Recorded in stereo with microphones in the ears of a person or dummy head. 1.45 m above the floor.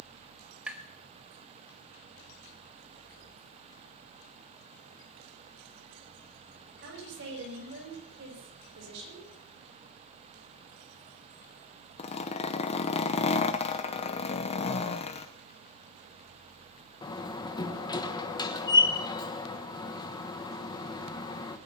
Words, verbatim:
How would you say it in England, his position?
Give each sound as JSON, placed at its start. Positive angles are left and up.
{"t": 0.7, "sound": "tapping", "side_deg": -5, "distance_m": 1.6}
{"t": 6.8, "sound": "a woman speaking", "side_deg": -65, "distance_m": 6.5}
{"t": 12.0, "sound": "a zipper", "side_deg": 35, "distance_m": 0.9}
{"t": 17.0, "sound": "a door slam", "side_deg": 25, "distance_m": 1.0}